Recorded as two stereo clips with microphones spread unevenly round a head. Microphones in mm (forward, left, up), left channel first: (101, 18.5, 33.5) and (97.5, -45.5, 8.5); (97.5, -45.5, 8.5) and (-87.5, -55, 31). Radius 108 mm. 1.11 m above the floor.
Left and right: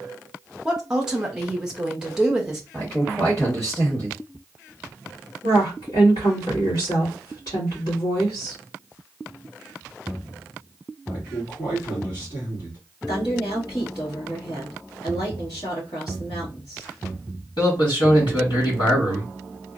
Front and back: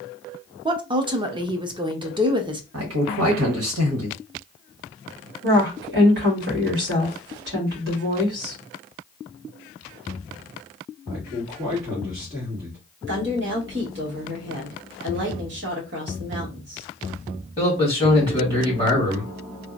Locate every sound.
0.7 s a woman speaking: 120° right, 0.6 m
2.7 s a man speaking: 170° left, 1.0 m
5.4 s a woman speaking: 135° left, 1.8 m
11.1 s a man speaking: 110° left, 2 m
13.1 s a woman speaking: 140° left, 1.1 m
17.6 s a man speaking: 110° left, 1.8 m